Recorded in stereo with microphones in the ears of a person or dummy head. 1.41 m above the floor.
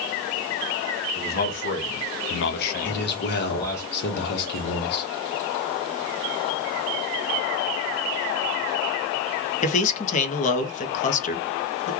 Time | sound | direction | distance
1.1 | a man speaking | 45° left (ahead or behind) | 1.0 m
2.9 | a man speaking | 55° left (ahead or behind) | 1.0 m
9.6 | a man speaking | 40° left (ahead or behind) | 0.7 m